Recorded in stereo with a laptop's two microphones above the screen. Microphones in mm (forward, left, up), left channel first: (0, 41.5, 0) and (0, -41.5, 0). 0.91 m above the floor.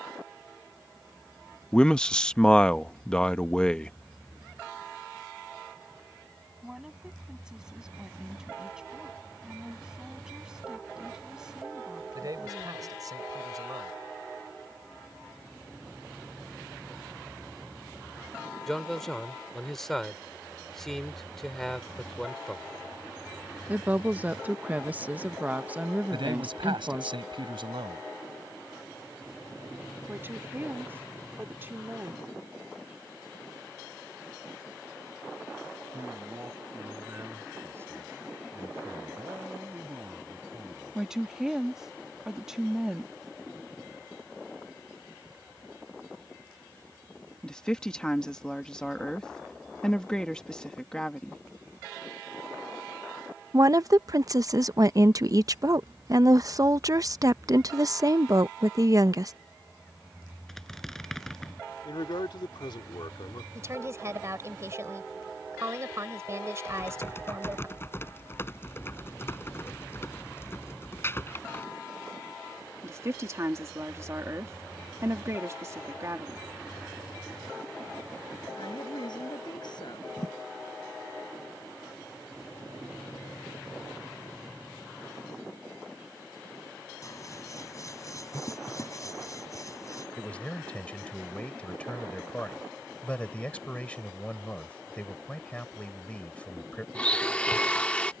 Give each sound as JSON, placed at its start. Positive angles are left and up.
{"t": 1.7, "sound": "a man speaking", "side_deg": 10}
{"t": 6.6, "sound": "a woman speaking", "side_deg": -10}
{"t": 12.2, "sound": "a man speaking", "side_deg": -50}
{"t": 18.7, "sound": "a man speaking", "side_deg": 5}
{"t": 23.7, "sound": "a woman speaking", "side_deg": -20}
{"t": 26.1, "sound": "a man speaking", "side_deg": -75}
{"t": 30.1, "sound": "a woman speaking", "side_deg": -25}
{"t": 35.9, "sound": "a man speaking", "side_deg": -30}
{"t": 41.0, "sound": "a woman speaking", "side_deg": -5}
{"t": 47.4, "sound": "a woman speaking", "side_deg": 10}
{"t": 53.5, "sound": "a woman speaking", "side_deg": -45}
{"t": 60.5, "sound": "a squeak", "side_deg": 5}
{"t": 61.9, "sound": "a man speaking", "side_deg": 70}
{"t": 63.5, "sound": "a woman speaking", "side_deg": -35}
{"t": 66.7, "sound": "typing on a keyboard", "side_deg": 30}
{"t": 72.8, "sound": "a woman speaking", "side_deg": -35}
{"t": 78.6, "sound": "a woman speaking", "side_deg": 65}
{"t": 80.2, "sound": "a thud", "side_deg": 75}
{"t": 87.0, "sound": "scissors", "side_deg": 40}
{"t": 90.2, "sound": "a man speaking", "side_deg": 15}
{"t": 96.9, "sound": "a blender", "side_deg": 15}